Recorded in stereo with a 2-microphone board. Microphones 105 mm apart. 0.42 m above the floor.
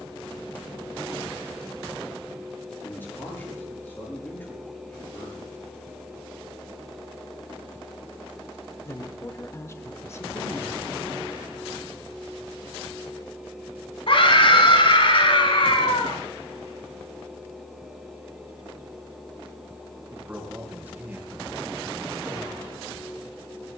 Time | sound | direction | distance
2.8 | a man speaking | 20° left (ahead or behind) | 9 m
8.8 | a woman speaking | 25° left (ahead or behind) | 1.1 m
14.1 | a scream | 60° left (ahead or behind) | 4 m
20.1 | a man speaking | 15° right (ahead or behind) | 4 m